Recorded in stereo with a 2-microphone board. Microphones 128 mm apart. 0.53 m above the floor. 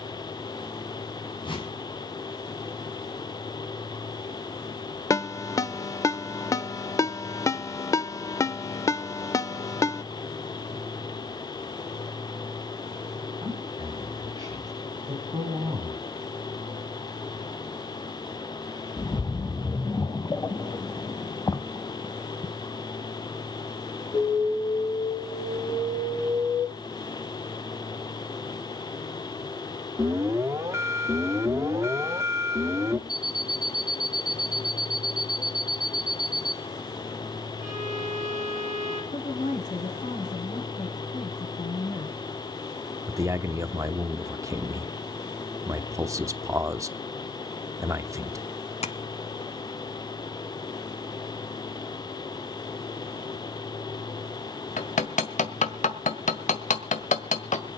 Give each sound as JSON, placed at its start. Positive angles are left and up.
{"t": 1.4, "sound": "a whoosh", "side_deg": 40, "distance_m": 4.5}
{"t": 5.1, "sound": "a ringtone", "side_deg": 25, "distance_m": 0.6}
{"t": 13.4, "sound": "a man speaking", "side_deg": -30, "distance_m": 3.5}
{"t": 19.0, "sound": "a splash", "side_deg": 25, "distance_m": 1.0}
{"t": 24.1, "sound": "an alarm", "side_deg": 30, "distance_m": 5.0}
{"t": 30.0, "sound": "an alarm", "side_deg": -20, "distance_m": 1.5}
{"t": 33.1, "sound": "an alarm clock", "side_deg": -45, "distance_m": 0.9}
{"t": 37.6, "sound": "a violin", "side_deg": -30, "distance_m": 8.0}
{"t": 39.1, "sound": "a woman speaking", "side_deg": 80, "distance_m": 4.5}
{"t": 43.1, "sound": "a man speaking", "side_deg": -25, "distance_m": 0.8}
{"t": 48.8, "sound": "tapping", "side_deg": 60, "distance_m": 0.9}
{"t": 54.8, "sound": "hammering", "side_deg": 75, "distance_m": 1.7}